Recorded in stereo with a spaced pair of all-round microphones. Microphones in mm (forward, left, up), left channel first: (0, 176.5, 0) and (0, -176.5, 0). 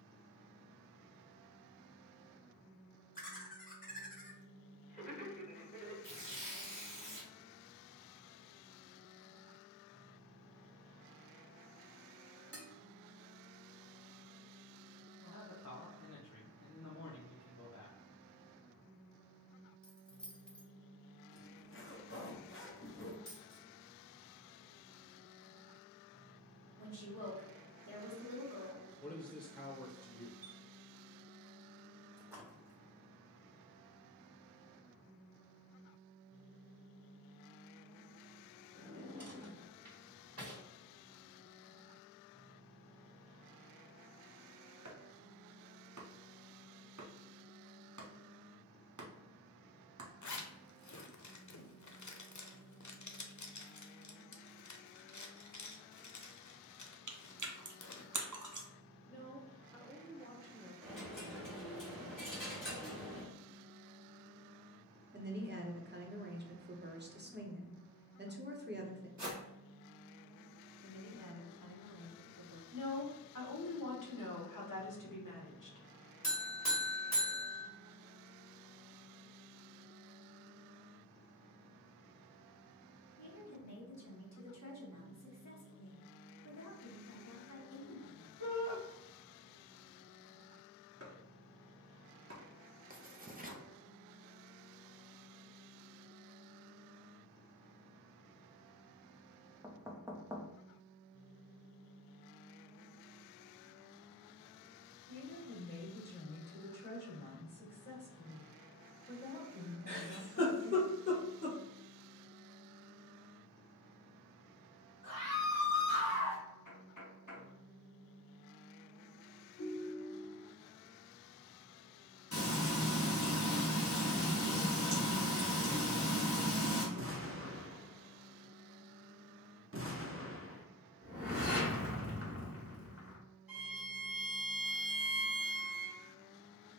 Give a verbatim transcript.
We'll have a power and a drink, and in the morning we can go back. When she woke, there was a little girl. What is this cow worth to you? And then he added a cunning arrangement for birds to swing them, and two or three other things. And then he added a cunning arrangement for birds. No, I only want to know how that is to be managed. Peter had made the journey to the treasure mountain successfully, without being found out by anyone. Ah! Peter had made the journey to the treasure mountain successfully, without being found out.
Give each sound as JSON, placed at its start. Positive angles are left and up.
{"t": 3.1, "sound": "laughter", "side_deg": 25, "distance_m": 1.5}
{"t": 6.0, "sound": "tearing paper", "side_deg": -65, "distance_m": 1.1}
{"t": 12.5, "sound": "dishes clattering", "side_deg": -40, "distance_m": 0.7}
{"t": 15.2, "sound": "a man speaking", "side_deg": 50, "distance_m": 0.7}
{"t": 19.8, "sound": "keys jangling", "side_deg": 0, "distance_m": 0.5}
{"t": 21.3, "sound": "a zipper", "side_deg": 35, "distance_m": 0.9}
{"t": 23.2, "sound": "a dropped coin", "side_deg": -40, "distance_m": 1.8}
{"t": 26.8, "sound": "a woman speaking", "side_deg": -75, "distance_m": 1.2}
{"t": 29.0, "sound": "a man speaking", "side_deg": 5, "distance_m": 0.6}
{"t": 30.4, "sound": "a chime", "side_deg": -45, "distance_m": 0.6}
{"t": 32.2, "sound": "a splash", "side_deg": -5, "distance_m": 1.1}
{"t": 38.7, "sound": "a drawer", "side_deg": -40, "distance_m": 1.4}
{"t": 44.9, "sound": "chopping", "side_deg": -55, "distance_m": 0.7}
{"t": 50.2, "sound": "a zipper", "side_deg": 55, "distance_m": 0.6}
{"t": 57.1, "sound": "chewing", "side_deg": -55, "distance_m": 0.6}
{"t": 59.1, "sound": "a woman speaking", "side_deg": 10, "distance_m": 0.6}
{"t": 60.8, "sound": "a dropped coin", "side_deg": 60, "distance_m": 1.9}
{"t": 65.1, "sound": "a woman speaking", "side_deg": -30, "distance_m": 0.8}
{"t": 69.2, "sound": "a whoosh", "side_deg": -50, "distance_m": 1.1}
{"t": 70.8, "sound": "a woman speaking", "side_deg": 65, "distance_m": 0.6}
{"t": 72.7, "sound": "a woman speaking", "side_deg": 60, "distance_m": 1.1}
{"t": 76.2, "sound": "a buzzer", "side_deg": 50, "distance_m": 1.3}
{"t": 83.2, "sound": "a woman speaking", "side_deg": 50, "distance_m": 1.2}
{"t": 88.4, "sound": "a shout", "side_deg": 65, "distance_m": 1.5}
{"t": 91.0, "sound": "chopping", "side_deg": -40, "distance_m": 1.2}
{"t": 92.9, "sound": "writing", "side_deg": -25, "distance_m": 0.5}
{"t": 99.6, "sound": "knocking", "side_deg": -10, "distance_m": 0.5}
{"t": 105.1, "sound": "a woman speaking", "side_deg": 30, "distance_m": 1.6}
{"t": 109.9, "sound": "a giggle", "side_deg": 30, "distance_m": 1.8}
{"t": 115.0, "sound": "a scream", "side_deg": 70, "distance_m": 1.3}
{"t": 116.7, "sound": "knocking", "side_deg": 60, "distance_m": 1.5}
{"t": 119.6, "sound": "a ringtone", "side_deg": 40, "distance_m": 2.0}
{"t": 122.3, "sound": "frying", "side_deg": 55, "distance_m": 1.8}
{"t": 127.0, "sound": "an explosion", "side_deg": -40, "distance_m": 0.7}
{"t": 131.0, "sound": "a whoosh", "side_deg": -15, "distance_m": 1.5}
{"t": 133.5, "sound": "a violin", "side_deg": -90, "distance_m": 1.4}